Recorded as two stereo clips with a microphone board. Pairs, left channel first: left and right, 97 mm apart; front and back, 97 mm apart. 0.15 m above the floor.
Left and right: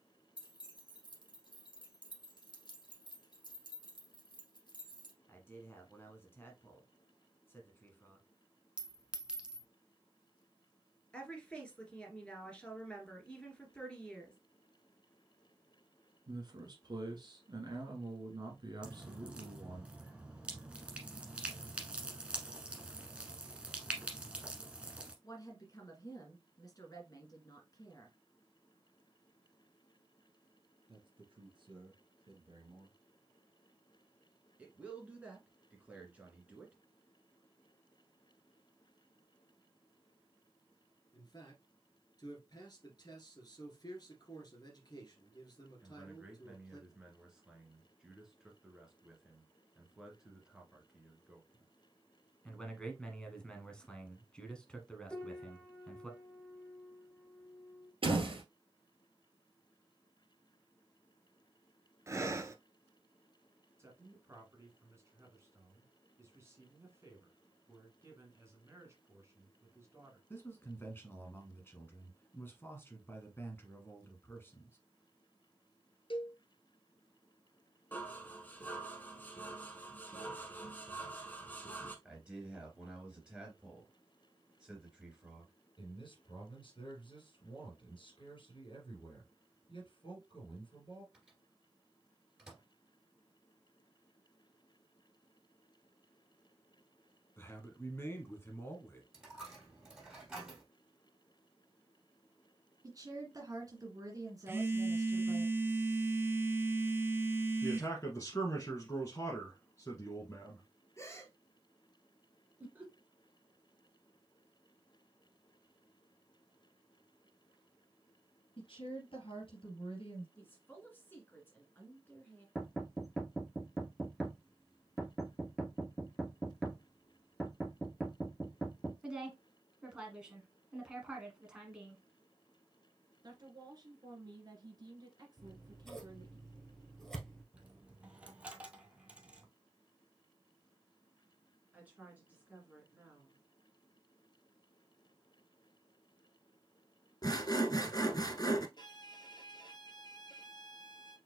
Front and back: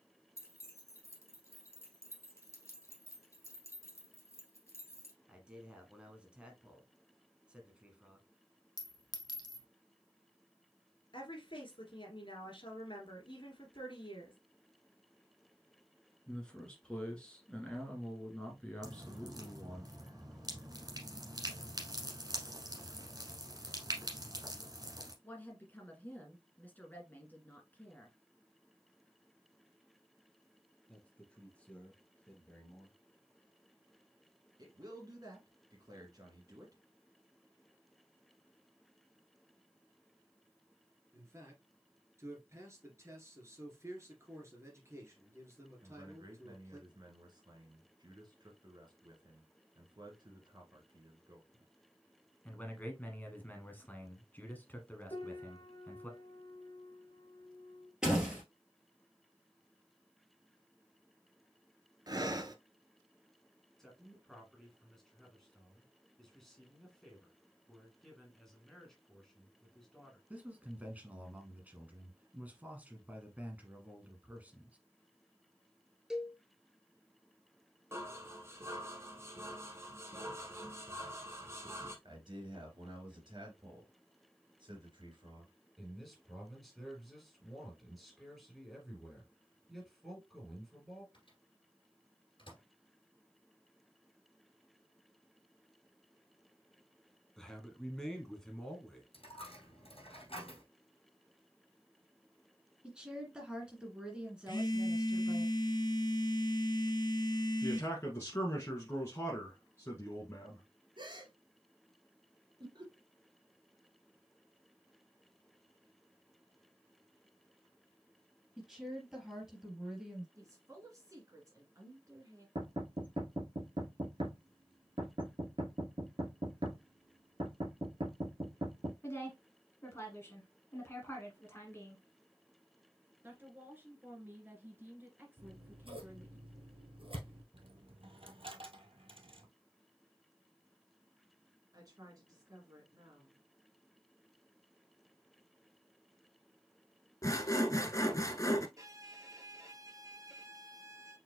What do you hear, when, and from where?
0.4 s keys jangling: 60° left, 1.6 m
5.3 s a man speaking: 115° left, 1.1 m
8.8 s a clink: 15° right, 0.8 m
11.1 s a woman speaking: 10° left, 1.9 m
16.3 s a man speaking: 75° right, 1.6 m
18.8 s dripping: 160° right, 1.2 m
25.2 s a woman speaking: 65° left, 1.6 m
30.9 s a man speaking: 75° right, 2 m
34.6 s a man speaking: 160° right, 1.9 m
41.1 s a man speaking: 125° left, 2 m
45.8 s a man speaking: 170° right, 2 m
52.5 s a man speaking: 25° left, 1.0 m
55.1 s a piano: 15° left, 1.2 m
58.0 s a door slam: 100° right, 1.8 m
62.1 s breathing: 145° right, 0.5 m
63.8 s a man speaking: 80° right, 1.8 m
70.3 s a man speaking: 125° left, 1.1 m
76.1 s a cowbell: 95° left, 1.0 m
77.9 s dishes clattering: 145° left, 1.0 m
82.0 s a man speaking: 170° right, 3 m
85.8 s a man speaking: 90° left, 3 m
91.1 s a microwave: 5° right, 2.5 m
97.4 s a man speaking: 75° left, 1.1 m
99.1 s a dropped coin: 5° right, 2 m
102.8 s a woman speaking: 105° right, 2.0 m
104.5 s a phone buzzing: 30° right, 0.6 m
107.6 s a man speaking: 50° left, 1.4 m
111.0 s a gasp: 150° left, 1.0 m
112.6 s laughter: 160° right, 2.5 m
118.6 s a woman speaking: 95° left, 3 m
120.4 s a woman speaking: 145° left, 2 m
122.5 s knocking: straight behind, 1.5 m
129.0 s a woman speaking: 20° right, 1.3 m
133.2 s a woman speaking: 115° right, 1.7 m
135.4 s scissors: 175° left, 1.4 m
137.5 s a dropped coin: 165° right, 0.7 m
141.7 s a woman speaking: 155° right, 2 m
147.2 s sawing: 50° left, 0.6 m
148.8 s a violin: 125° left, 0.8 m